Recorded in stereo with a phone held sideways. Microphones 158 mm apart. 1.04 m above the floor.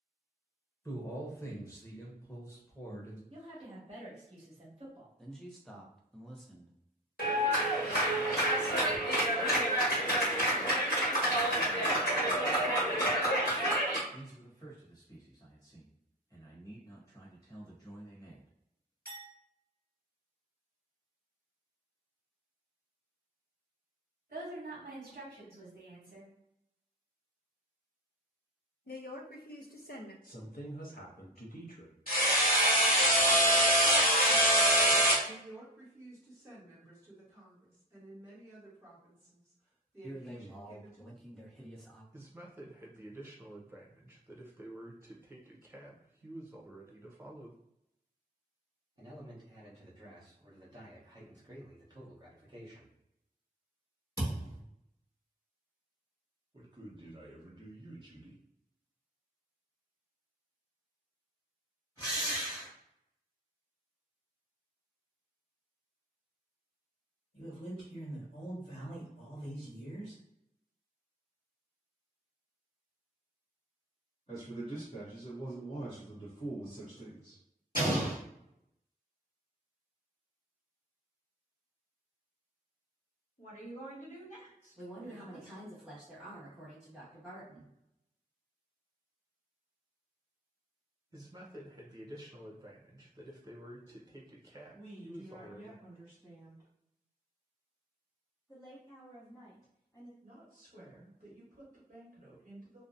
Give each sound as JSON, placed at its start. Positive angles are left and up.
{"t": 0.8, "sound": "a man speaking", "side_deg": 20, "distance_m": 0.7}
{"t": 3.3, "sound": "a woman speaking", "side_deg": -35, "distance_m": 1.1}
{"t": 5.2, "sound": "a man speaking", "side_deg": 5, "distance_m": 0.5}
{"t": 7.2, "sound": "a clap", "side_deg": 80, "distance_m": 1.1}
{"t": 14.1, "sound": "a man speaking", "side_deg": 25, "distance_m": 1.0}
{"t": 19.1, "sound": "a clink", "side_deg": -70, "distance_m": 1.0}
{"t": 24.3, "sound": "a woman speaking", "side_deg": -75, "distance_m": 0.9}
{"t": 28.9, "sound": "a woman speaking", "side_deg": 75, "distance_m": 0.5}
{"t": 30.2, "sound": "a woman speaking", "side_deg": 65, "distance_m": 0.6}
{"t": 32.1, "sound": "hammering", "side_deg": 65, "distance_m": 0.7}
{"t": 35.2, "sound": "a woman speaking", "side_deg": -15, "distance_m": 1.1}
{"t": 40.0, "sound": "a man speaking", "side_deg": 5, "distance_m": 0.7}
{"t": 42.1, "sound": "a man speaking", "side_deg": -15, "distance_m": 0.5}
{"t": 49.0, "sound": "a man speaking", "side_deg": -25, "distance_m": 0.8}
{"t": 54.2, "sound": "a thud", "side_deg": 25, "distance_m": 1.2}
{"t": 56.5, "sound": "a man speaking", "side_deg": -30, "distance_m": 0.7}
{"t": 62.0, "sound": "a drill", "side_deg": 25, "distance_m": 0.8}
{"t": 67.3, "sound": "a man speaking", "side_deg": 60, "distance_m": 1.3}
{"t": 74.3, "sound": "a man speaking", "side_deg": 35, "distance_m": 0.8}
{"t": 77.8, "sound": "an explosion", "side_deg": 65, "distance_m": 1.1}
{"t": 83.4, "sound": "a woman speaking", "side_deg": 50, "distance_m": 0.9}
{"t": 84.8, "sound": "a woman speaking", "side_deg": -5, "distance_m": 1.2}
{"t": 91.1, "sound": "a man speaking", "side_deg": -25, "distance_m": 0.5}
{"t": 94.8, "sound": "a woman speaking", "side_deg": -15, "distance_m": 1.5}
{"t": 98.5, "sound": "a woman speaking", "side_deg": 25, "distance_m": 0.7}
{"t": 100.2, "sound": "a woman speaking", "side_deg": -55, "distance_m": 0.9}